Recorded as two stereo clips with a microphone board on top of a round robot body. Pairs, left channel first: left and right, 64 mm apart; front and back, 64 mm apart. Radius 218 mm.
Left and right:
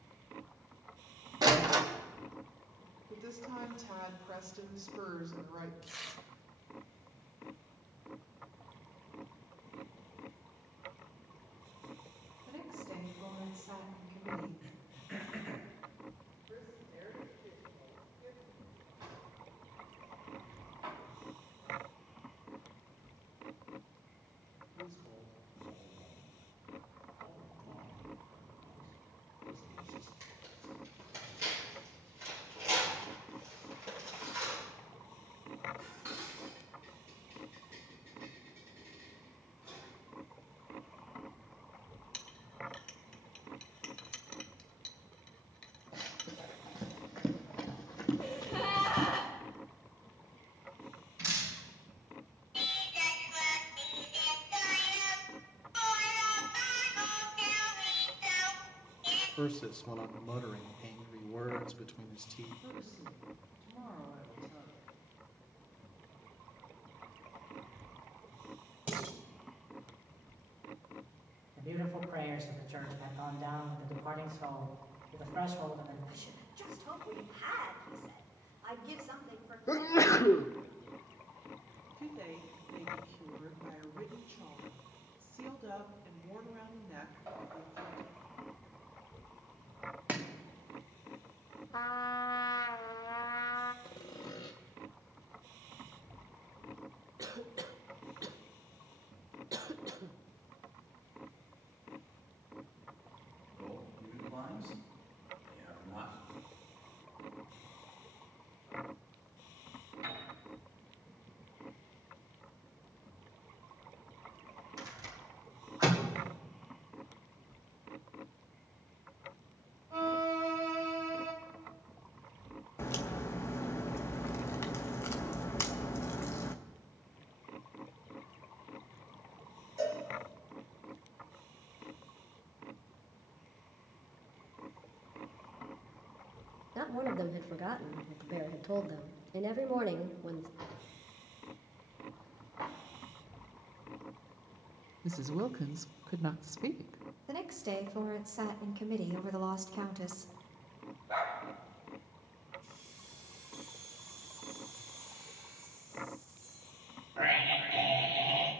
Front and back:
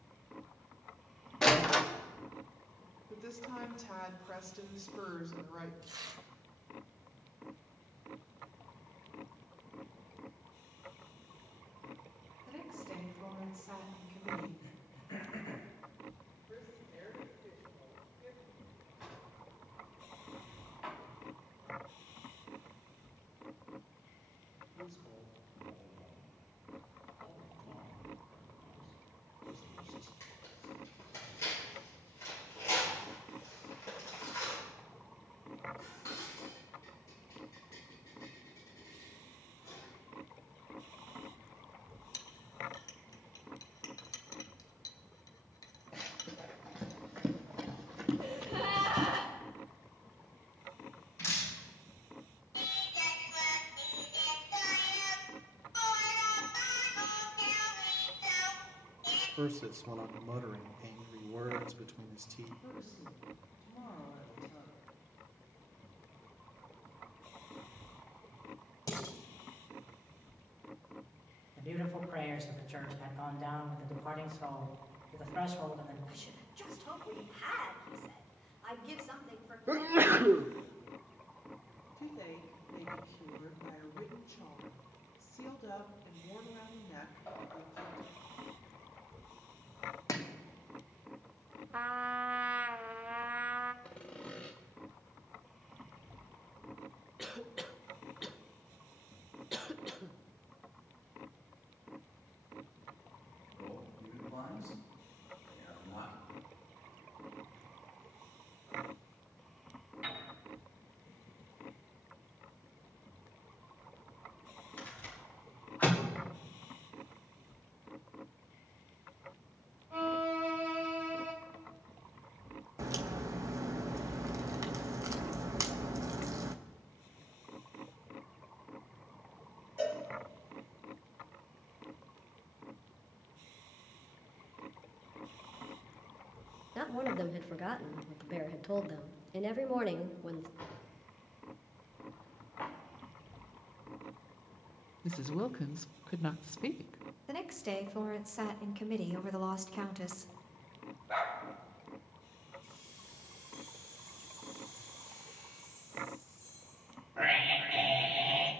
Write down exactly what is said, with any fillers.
But this time Tad pressed in the spurs and right. The next day, Florence sat in committee. First narrative visual. Please hold all along. All along. Persis went on muttering angry words between his teeth. Go to sleep. Tomorrow I will tell you. The beautiful prayers of the church had gone down with the departing soul to the threshold of an... I should just hope we had, he said. I'd give something for... Toothache may be cured by a written charm, sealed up and worn around the neck of the afflicted. Well, evening climbs? They have not. Not one of them had forgotten what the bear had told them, and every morning when... Missus Wilkins could not speak. The next day, Florence sat in committee over the lost countess.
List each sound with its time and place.
1.4 s a door slam: 85° right, 1.6 m
3.1 s a woman speaking: 85° right, 2 m
5.8 s tearing paper: 175° right, 1.0 m
12.5 s a woman speaking: 100° right, 3 m
14.6 s throat clearing: 5° right, 3 m
16.5 s a woman speaking: 90° right, 6 m
19.0 s a drawer: 95° right, 3 m
24.8 s a man speaking: 90° right, 5.5 m
30.2 s tearing paper: 50° right, 8.5 m
35.8 s dishes clattering: 40° right, 6 m
42.1 s a clink: 15° left, 1.0 m
45.9 s running footsteps: 85° right, 1.3 m; by 49.2 s 110° left, 1.5 m
48.2 s a gasp: straight behind, 0.7 m
51.2 s dripping: 50° right, 5 m
52.5 s singing: 10° right, 2 m
59.4 s a man speaking: 165° left, 1.0 m
62.6 s a woman speaking: 20° right, 2.5 m
68.9 s dishes clattering: 25° right, 4 m
71.6 s a man speaking: 90° right, 3.5 m
76.1 s a woman speaking: 95° right, 3.5 m
79.7 s a sneeze: 125° left, 0.9 m
82.0 s a woman speaking: 35° right, 2.5 m
87.3 s knocking: 55° right, 7 m
90.1 s chopping: 25° right, 1.8 m
91.7 s a trumpet: 110° left, 0.6 m
93.8 s sawing: 70° left, 0.6 m
97.2 s a cough: 95° right, 1.1 m
103.6 s a man speaking: 35° right, 8.5 m
110.0 s a piano: 115° right, 5.5 m
114.8 s a rattle: 65° right, 2.5 m
119.9 s a violin: 125° right, 3 m
122.8 s a crack: 140° left, 0.6 m
129.8 s a cowbell: 125° right, 4.5 m
136.8 s a woman speaking: 90° right, 1.2 m
140.6 s a drawer: 65° right, 1.3 m
145.0 s a woman speaking: 70° right, 0.6 m
147.3 s a woman speaking: 95° right, 1.2 m
151.1 s a dog barking: 95° right, 5 m
152.6 s keys jangling: 45° right, 8.5 m
157.2 s a scream: 110° right, 3 m